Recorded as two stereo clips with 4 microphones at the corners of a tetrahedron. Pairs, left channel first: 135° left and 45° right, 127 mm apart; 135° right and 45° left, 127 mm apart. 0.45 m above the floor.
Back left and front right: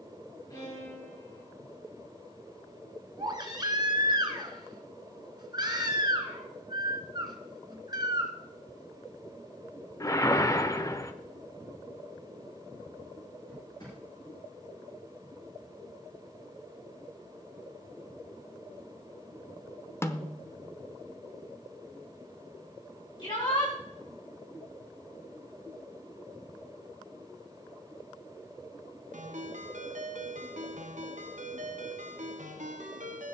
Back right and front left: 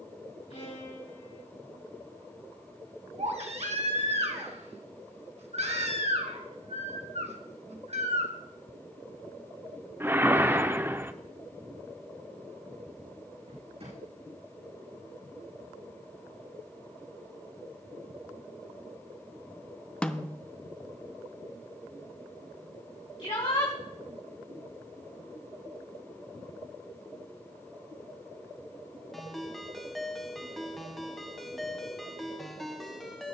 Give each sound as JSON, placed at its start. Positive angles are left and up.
{"t": 0.5, "sound": "a violin", "azimuth_deg": -165, "distance_m": 5.0}
{"t": 3.2, "sound": "a baby crying", "azimuth_deg": 10, "distance_m": 1.9}
{"t": 10.0, "sound": "a whoosh", "azimuth_deg": 105, "distance_m": 0.7}
{"t": 13.5, "sound": "a drawer", "azimuth_deg": 80, "distance_m": 9.0}
{"t": 20.0, "sound": "a snare drum", "azimuth_deg": 155, "distance_m": 0.7}
{"t": 23.2, "sound": "a shout", "azimuth_deg": -175, "distance_m": 4.0}
{"t": 29.1, "sound": "a ringtone", "azimuth_deg": -45, "distance_m": 1.6}